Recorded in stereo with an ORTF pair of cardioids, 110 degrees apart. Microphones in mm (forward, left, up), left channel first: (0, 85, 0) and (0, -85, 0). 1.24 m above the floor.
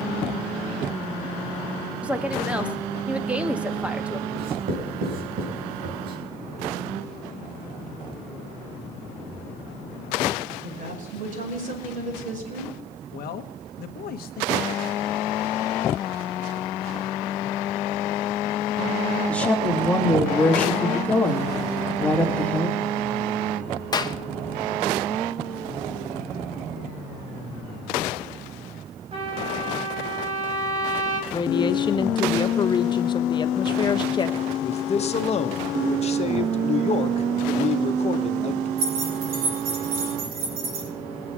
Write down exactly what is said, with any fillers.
Just like anyone else, he would gaily set fire to him. Perhaps can you tell me something of its history? Well, the boys think... Shepherd wondered where she could be going. Right up the hill. Radiation into the upper regions of the atmosphere is checked. With this alone, which saved New York, we recorded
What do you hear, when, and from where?
2.0 s a woman speaking: 10° right, 1.4 m
4.3 s writing: 70° right, 4 m
10.6 s a woman speaking: 50° right, 5.5 m
13.1 s a man speaking: 60° left, 1.1 m
19.3 s a woman speaking: 5° left, 2.5 m
23.9 s a clap: 25° left, 1.1 m
29.1 s a trumpet: 35° right, 3.5 m
31.3 s a woman speaking: 25° left, 1.3 m
34.5 s a man speaking: 40° left, 1.5 m
38.8 s keys jangling: 60° right, 6 m